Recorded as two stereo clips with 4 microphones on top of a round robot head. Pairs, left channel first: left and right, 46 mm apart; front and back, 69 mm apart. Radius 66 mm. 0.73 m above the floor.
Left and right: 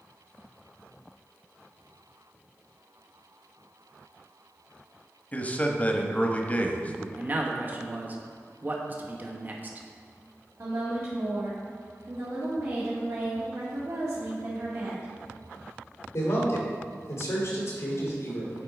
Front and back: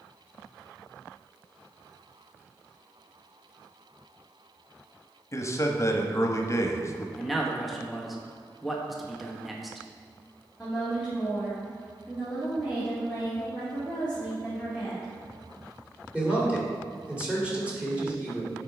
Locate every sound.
5.3 s a man speaking: 35° left, 1.0 m
7.2 s a man speaking: 90° right, 1.1 m
10.6 s a woman speaking: 105° right, 1.9 m
16.1 s a man speaking: 105° left, 2.5 m